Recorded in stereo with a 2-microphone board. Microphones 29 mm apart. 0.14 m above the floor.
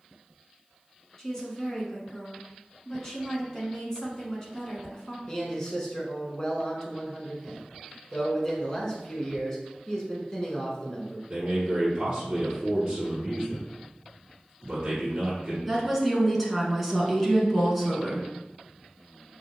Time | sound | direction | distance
1.2 | a woman speaking | 20° left (ahead or behind) | 1.3 m
5.3 | a man speaking | 25° left (ahead or behind) | 1.2 m
11.3 | a man speaking | 20° right (ahead or behind) | 2.0 m
15.7 | a woman speaking | 5° right (ahead or behind) | 1.3 m